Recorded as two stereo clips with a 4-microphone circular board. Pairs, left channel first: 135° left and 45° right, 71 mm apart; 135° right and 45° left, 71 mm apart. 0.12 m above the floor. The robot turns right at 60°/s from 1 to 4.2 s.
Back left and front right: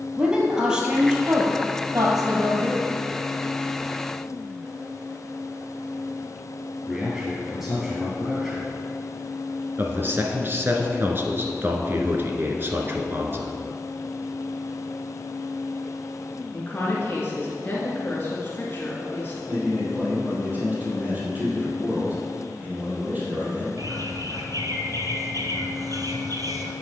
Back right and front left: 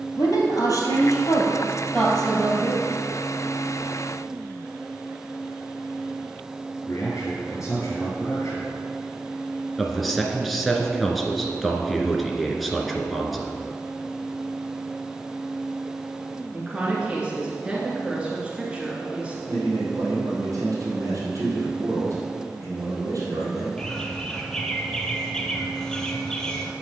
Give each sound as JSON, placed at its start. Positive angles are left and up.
{"t": 0.2, "sound": "a woman speaking", "azimuth_deg": -125, "distance_m": 2.5}
{"t": 6.9, "sound": "a man speaking", "azimuth_deg": -125, "distance_m": 3.0}
{"t": 9.8, "sound": "a man speaking", "azimuth_deg": -45, "distance_m": 1.3}
{"t": 16.5, "sound": "a woman speaking", "azimuth_deg": 110, "distance_m": 1.9}
{"t": 19.5, "sound": "a man speaking", "azimuth_deg": 15, "distance_m": 3.0}
{"t": 23.8, "sound": "a bird", "azimuth_deg": -55, "distance_m": 1.1}